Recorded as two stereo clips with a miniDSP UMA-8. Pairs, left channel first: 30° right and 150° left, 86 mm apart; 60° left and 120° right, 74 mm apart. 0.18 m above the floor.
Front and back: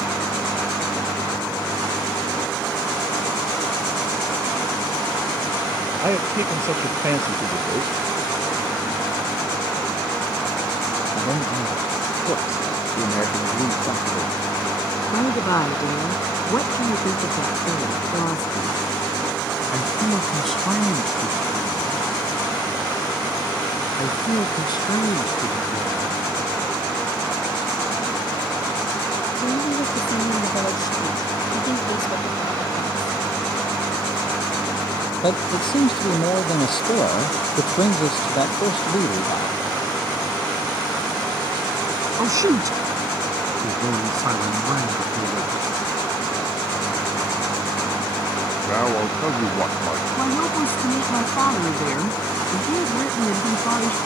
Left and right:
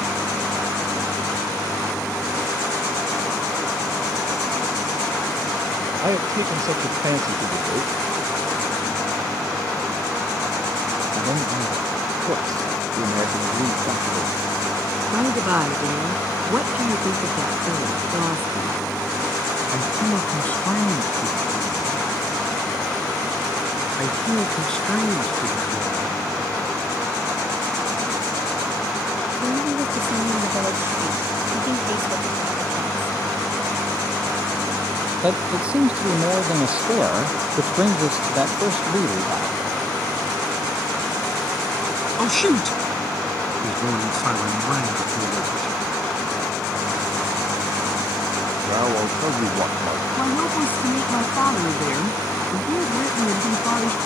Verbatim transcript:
I have taken such a fancy to the boat. And then I hooked the American Green Factory. By the by, Dan, what do you think of that fellow, Crosby? I feel constrained to do it. I feel constrained to do it. So maybe with the same in the village street, I think this will be the case. But it seems to be more than a store, which brings us to that first lead we got. Oh, shoot! He's going in silent mind before the... Now I'll tell you what, Mike. My hope was to meet my father there, and he had written that he thought he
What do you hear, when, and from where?
6.0 s a man speaking: 155° right
11.2 s a man speaking: 85° right
15.1 s a woman speaking: 65° right
19.7 s a man speaking: 55° left
24.0 s a man speaking: 15° right
29.4 s a woman speaking: 65° right
35.2 s a man speaking: 45° right
42.2 s a man speaking: 145° left
48.7 s a man speaking: 105° right
50.2 s a woman speaking: 20° left